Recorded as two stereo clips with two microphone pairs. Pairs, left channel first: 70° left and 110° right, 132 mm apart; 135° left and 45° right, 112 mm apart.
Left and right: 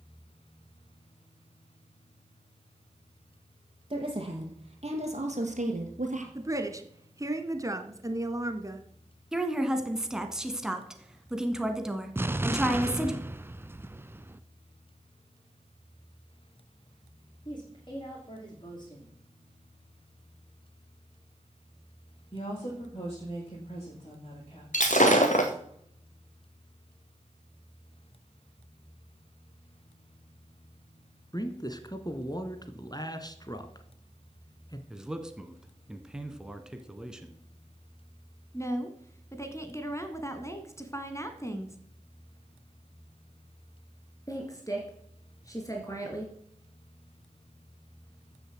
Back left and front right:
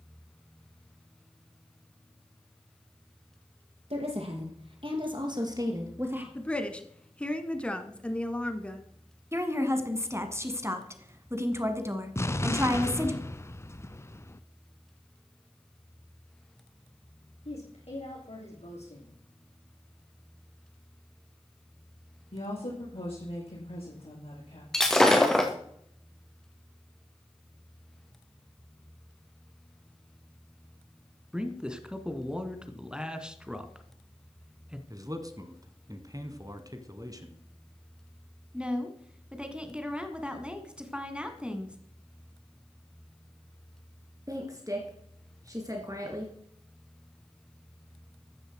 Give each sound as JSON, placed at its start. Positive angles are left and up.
{"t": 3.9, "sound": "a woman speaking", "azimuth_deg": -65, "distance_m": 4.5}
{"t": 6.3, "sound": "a woman speaking", "azimuth_deg": -155, "distance_m": 1.3}
{"t": 9.3, "sound": "a woman speaking", "azimuth_deg": -35, "distance_m": 1.6}
{"t": 12.2, "sound": "an explosion", "azimuth_deg": -175, "distance_m": 0.5}
{"t": 17.4, "sound": "a woman speaking", "azimuth_deg": 125, "distance_m": 7.5}
{"t": 22.3, "sound": "a woman speaking", "azimuth_deg": 115, "distance_m": 7.0}
{"t": 24.7, "sound": "breaking glass", "azimuth_deg": 50, "distance_m": 2.5}
{"t": 31.3, "sound": "a man speaking", "azimuth_deg": 35, "distance_m": 1.3}
{"t": 34.9, "sound": "a man speaking", "azimuth_deg": -30, "distance_m": 1.5}
{"t": 38.5, "sound": "a woman speaking", "azimuth_deg": 30, "distance_m": 1.6}
{"t": 44.3, "sound": "a woman speaking", "azimuth_deg": 10, "distance_m": 2.0}